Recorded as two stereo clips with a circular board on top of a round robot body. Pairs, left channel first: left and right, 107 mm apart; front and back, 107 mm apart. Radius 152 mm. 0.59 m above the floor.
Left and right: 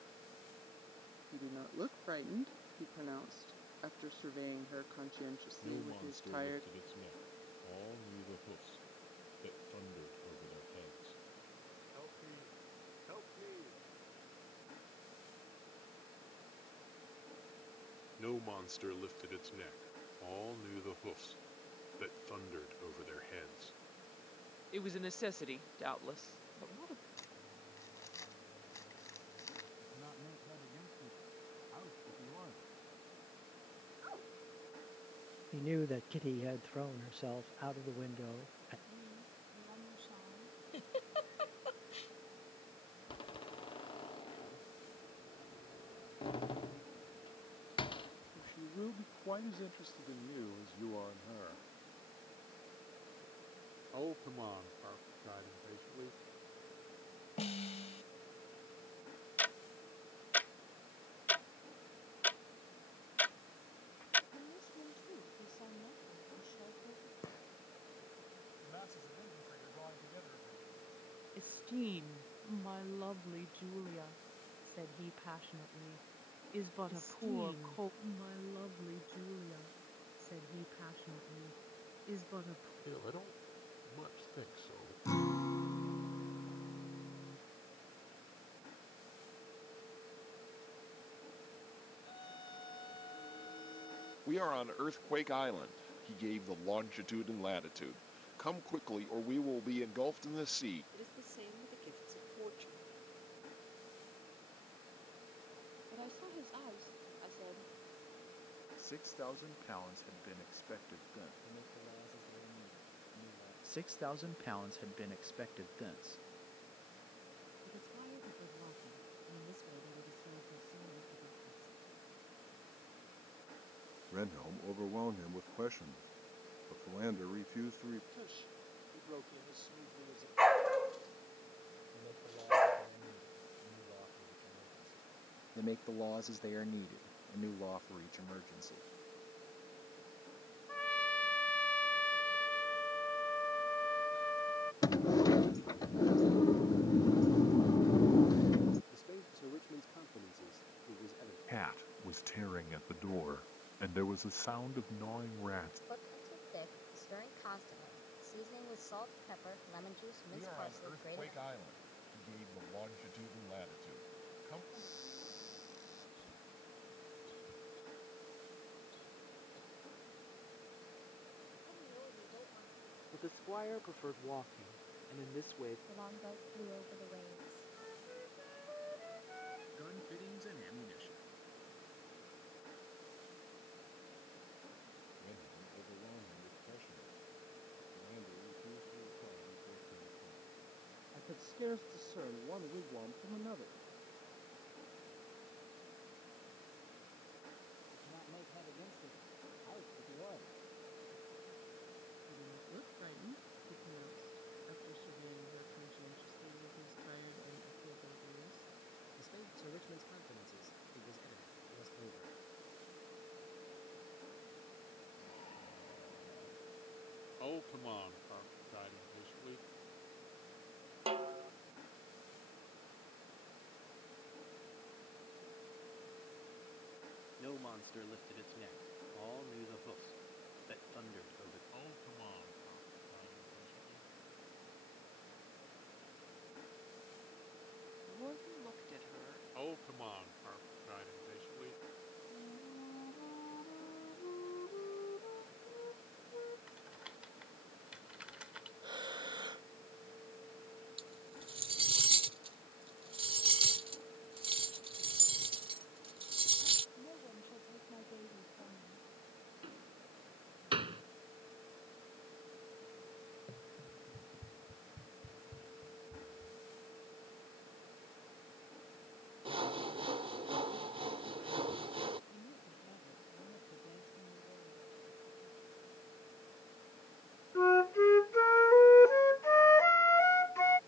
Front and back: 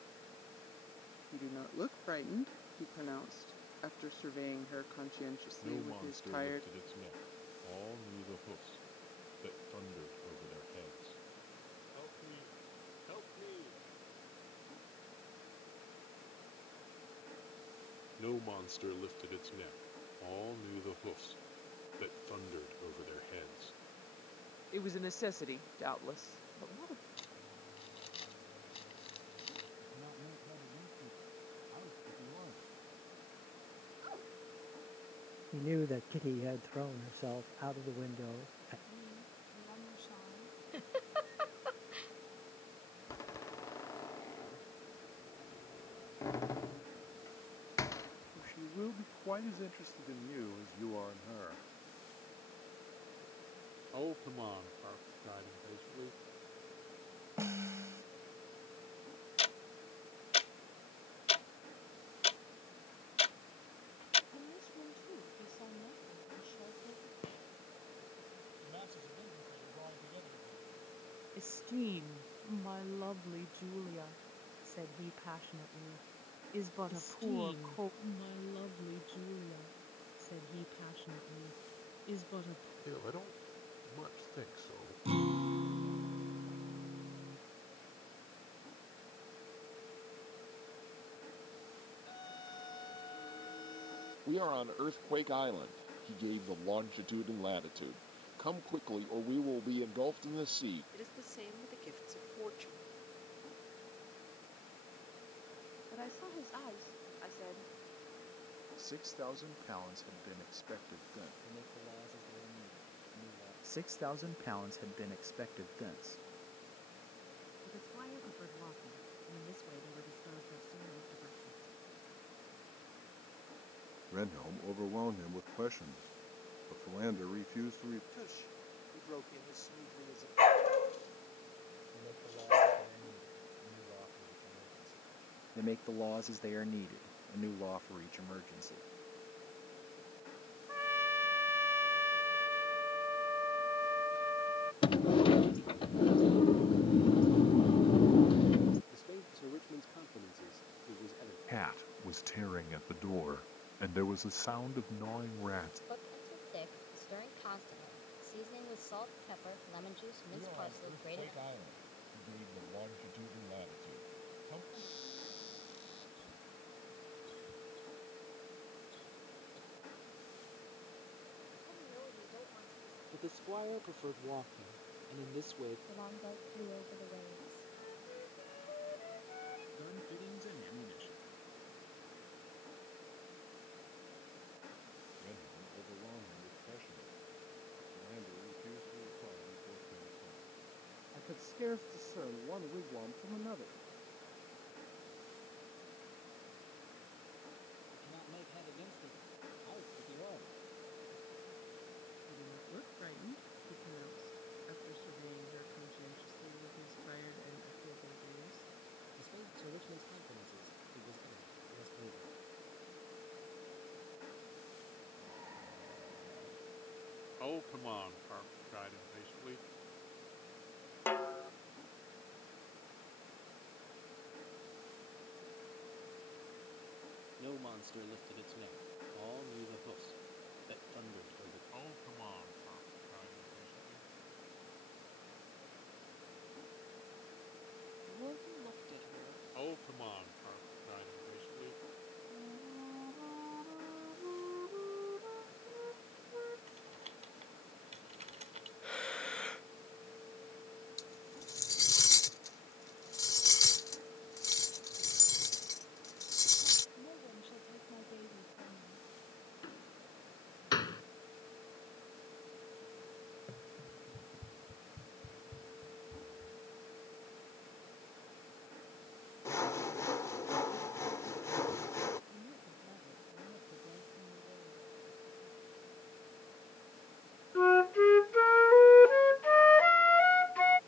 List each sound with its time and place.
1.3 s a woman speaking: 50° right
5.6 s a man speaking: 80° left
11.9 s a man speaking: 30° right
18.2 s a man speaking: 5° left
24.7 s a woman speaking: 10° left
27.2 s crumpling: 30° left
29.8 s a man speaking: 160° right
34.0 s a woman speaking: 145° right
35.5 s a man speaking: 160° right
38.9 s a woman speaking: 50° right
40.7 s a giggle: 100° left
43.1 s a door slam: 60° left
48.4 s a man speaking: 60° left
53.9 s a man speaking: 140° right
57.4 s a snare drum: 115° left
59.4 s ticking: 15° left
64.3 s a woman speaking: 45° left
67.2 s a gunshot: 30° left
68.6 s a man speaking: 155° left
71.4 s a woman speaking: 145° right
76.9 s a woman speaking: 20° right
82.8 s a man speaking: 50° left
85.0 s a guitar: 150° left
92.0 s a scream: 50° left
94.3 s a man speaking: straight behind
100.9 s a woman speaking: 95° right
105.9 s a woman speaking: 70° right
108.8 s a man speaking: 145° left
111.4 s a man speaking: 85° left
113.6 s a man speaking: 155° right
117.7 s a woman speaking: 80° right
124.1 s a man speaking: 135° right
128.1 s a man speaking: 60° right
130.4 s a dog barking: 5° right
131.9 s a man speaking: 130° right
135.6 s a man speaking: 55° left
140.7 s a trumpet: 150° left
144.8 s a sliding door: 35° left
148.9 s a man speaking: 40° left
151.5 s a man speaking: 40° left
155.9 s a woman speaking: 35° left
160.3 s a man speaking: straight behind
164.7 s a cupboard door: 30° left
166.2 s a cough: 40° left
171.7 s a woman speaking: 55° left
173.1 s a woman speaking: 160° left
175.9 s a woman speaking: 15° right
177.7 s a flute: 5° right
179.8 s a man speaking: straight ahead
185.2 s a man speaking: 95° left
191.1 s a man speaking: 125° right
197.9 s a man speaking: 25° left
202.3 s a woman speaking: 50° right
209.2 s a man speaking: 145° left
215.2 s a shout: 115° left
217.4 s a man speaking: 75° left
221.1 s a snare drum: 70° right
227.4 s a man speaking: 165° left
231.7 s a man speaking: 80° left
238.1 s a woman speaking: 165° right
239.6 s a man speaking: 5° right
242.3 s a flute: 115° left
246.7 s typing on a keyboard: 170° right
248.8 s breathing: 80° right
251.0 s cutlery clinking: 60° right
257.0 s a woman speaking: 20° left
259.6 s a door slam: 50° right
263.5 s running footsteps: 70° left; by 266.6 s 125° right
269.4 s sawing: 60° right
272.3 s a woman speaking: 115° left
277.6 s a flute: 60° left